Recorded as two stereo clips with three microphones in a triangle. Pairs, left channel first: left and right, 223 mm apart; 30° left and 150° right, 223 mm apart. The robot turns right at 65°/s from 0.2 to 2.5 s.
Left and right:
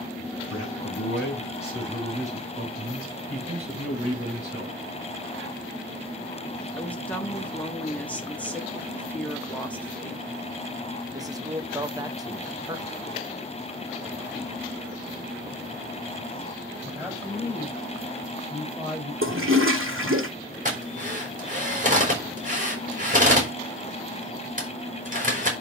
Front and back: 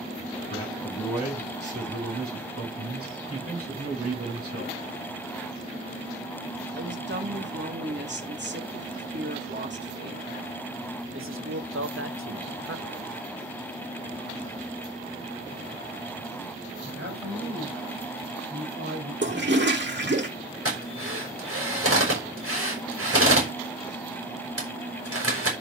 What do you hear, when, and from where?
0.5 s a man speaking: 80° left, 7.5 m; by 4.8 s 150° right, 7.5 m
6.8 s a woman speaking: 175° left, 2.5 m
11.1 s a man speaking: 165° right, 1.5 m
16.8 s a man speaking: 175° right, 5.5 m
19.2 s a toilet flushing: 115° right, 1.6 m
20.6 s a drill: 145° right, 5 m